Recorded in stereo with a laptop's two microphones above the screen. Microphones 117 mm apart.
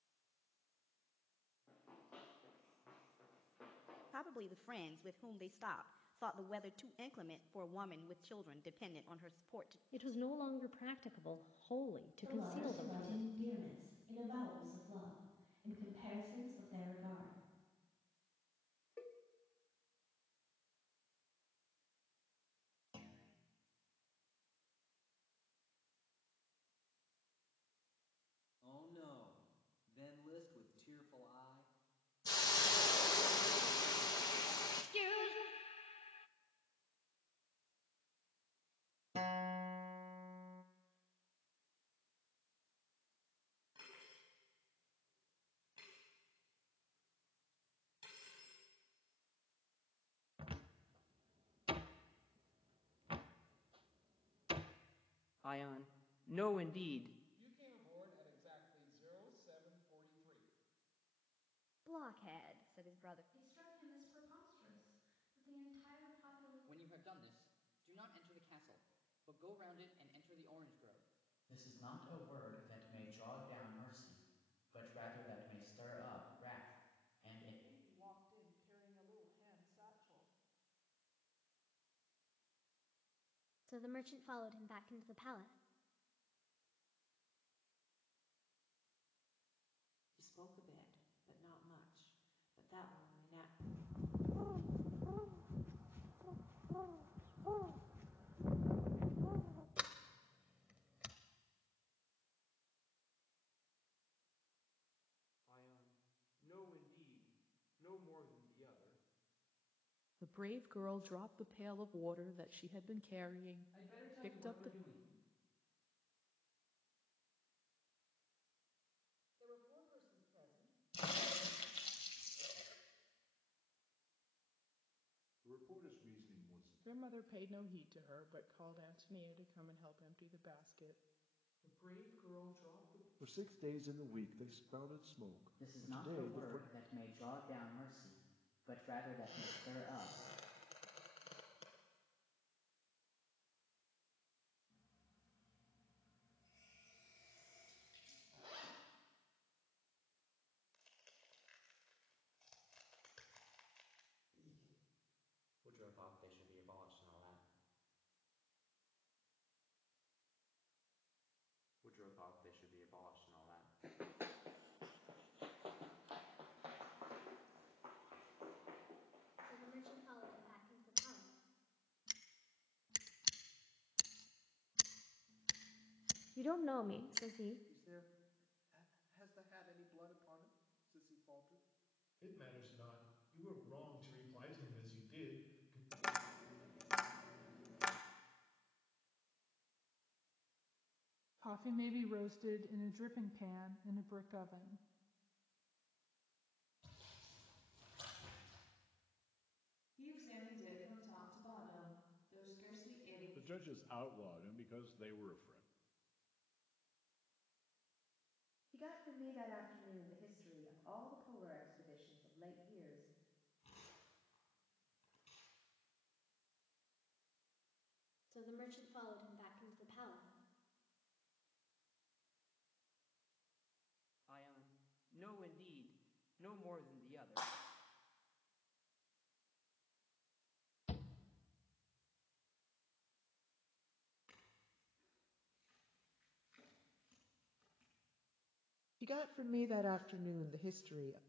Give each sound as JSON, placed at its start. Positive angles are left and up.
{"t": 1.7, "sound": "running footsteps", "side_deg": 15, "distance_m": 7.0}
{"t": 4.1, "sound": "a woman speaking", "side_deg": 0, "distance_m": 0.7}
{"t": 9.9, "sound": "a woman speaking", "side_deg": 85, "distance_m": 0.8}
{"t": 12.2, "sound": "a woman speaking", "side_deg": -70, "distance_m": 7.0}
{"t": 19.0, "sound": "a cowbell", "side_deg": 15, "distance_m": 2.5}
{"t": 22.9, "sound": "a clunk", "side_deg": -45, "distance_m": 1.6}
{"t": 28.6, "sound": "a man speaking", "side_deg": 50, "distance_m": 2.5}
{"t": 32.2, "sound": "a hiss", "side_deg": 35, "distance_m": 1.0}
{"t": 34.9, "sound": "singing", "side_deg": 60, "distance_m": 0.6}
{"t": 39.1, "sound": "a guitar", "side_deg": -65, "distance_m": 0.9}
{"t": 43.8, "sound": "cutlery clinking", "side_deg": -45, "distance_m": 4.5}
{"t": 50.4, "sound": "a cupboard door", "side_deg": -50, "distance_m": 0.5}
{"t": 55.4, "sound": "a man speaking", "side_deg": 5, "distance_m": 1.0}
{"t": 57.4, "sound": "a woman speaking", "side_deg": -65, "distance_m": 4.5}
{"t": 61.9, "sound": "a woman speaking", "side_deg": -10, "distance_m": 0.6}
{"t": 63.3, "sound": "a woman speaking", "side_deg": -35, "distance_m": 9.0}
{"t": 66.7, "sound": "a man speaking", "side_deg": -60, "distance_m": 2.5}
{"t": 71.5, "sound": "a man speaking", "side_deg": 60, "distance_m": 6.0}
{"t": 77.6, "sound": "a woman speaking", "side_deg": -35, "distance_m": 3.5}
{"t": 83.7, "sound": "a woman speaking", "side_deg": -10, "distance_m": 0.6}
{"t": 90.2, "sound": "a woman speaking", "side_deg": 50, "distance_m": 2.5}
{"t": 93.6, "sound": "a bird", "side_deg": -20, "distance_m": 0.9}
{"t": 99.8, "sound": "a sliding door", "side_deg": -10, "distance_m": 1.2}
{"t": 105.5, "sound": "a man speaking", "side_deg": 40, "distance_m": 2.5}
{"t": 110.2, "sound": "a woman speaking", "side_deg": -15, "distance_m": 0.6}
{"t": 113.7, "sound": "a man speaking", "side_deg": 5, "distance_m": 6.0}
{"t": 119.4, "sound": "a woman speaking", "side_deg": -60, "distance_m": 4.5}
{"t": 120.9, "sound": "a crack", "side_deg": 55, "distance_m": 2.5}
{"t": 125.4, "sound": "a man speaking", "side_deg": -20, "distance_m": 3.5}
{"t": 126.8, "sound": "a woman speaking", "side_deg": -40, "distance_m": 0.7}
{"t": 131.6, "sound": "a woman speaking", "side_deg": 20, "distance_m": 4.5}
{"t": 133.2, "sound": "a man speaking", "side_deg": -65, "distance_m": 1.1}
{"t": 135.6, "sound": "a man speaking", "side_deg": 40, "distance_m": 1.9}
{"t": 139.3, "sound": "a squeak", "side_deg": 65, "distance_m": 3.0}
{"t": 144.7, "sound": "a running tap", "side_deg": 35, "distance_m": 9.0}
{"t": 148.3, "sound": "a zipper", "side_deg": -50, "distance_m": 4.5}
{"t": 150.7, "sound": "crushing", "side_deg": 5, "distance_m": 2.0}
{"t": 154.3, "sound": "breathing", "side_deg": -80, "distance_m": 9.0}
{"t": 155.6, "sound": "a man speaking", "side_deg": -60, "distance_m": 3.0}
{"t": 161.8, "sound": "a man speaking", "side_deg": 20, "distance_m": 2.5}
{"t": 163.8, "sound": "running footsteps", "side_deg": -5, "distance_m": 1.0}
{"t": 169.5, "sound": "a woman speaking", "side_deg": -10, "distance_m": 4.0}
{"t": 171.0, "sound": "scissors", "side_deg": -40, "distance_m": 0.6}
{"t": 176.4, "sound": "a woman speaking", "side_deg": 0, "distance_m": 0.6}
{"t": 177.7, "sound": "a man speaking", "side_deg": -15, "distance_m": 2.0}
{"t": 182.2, "sound": "a man speaking", "side_deg": 5, "distance_m": 5.0}
{"t": 185.9, "sound": "tapping", "side_deg": 5, "distance_m": 0.9}
{"t": 191.4, "sound": "a woman speaking", "side_deg": -35, "distance_m": 1.1}
{"t": 196.8, "sound": "sawing", "side_deg": -50, "distance_m": 9.0}
{"t": 200.0, "sound": "a woman speaking", "side_deg": 75, "distance_m": 8.5}
{"t": 203.3, "sound": "a man speaking", "side_deg": 15, "distance_m": 1.0}
{"t": 208.7, "sound": "a woman speaking", "side_deg": -10, "distance_m": 2.5}
{"t": 213.6, "sound": "tearing paper", "side_deg": 70, "distance_m": 6.5}
{"t": 218.3, "sound": "a woman speaking", "side_deg": 80, "distance_m": 3.5}
{"t": 224.3, "sound": "a man speaking", "side_deg": 5, "distance_m": 1.9}
{"t": 227.4, "sound": "breaking glass", "side_deg": 60, "distance_m": 6.5}
{"t": 230.9, "sound": "a shout", "side_deg": 70, "distance_m": 1.1}
{"t": 234.3, "sound": "a clink", "side_deg": -15, "distance_m": 7.5}
{"t": 239.0, "sound": "a woman speaking", "side_deg": -50, "distance_m": 0.7}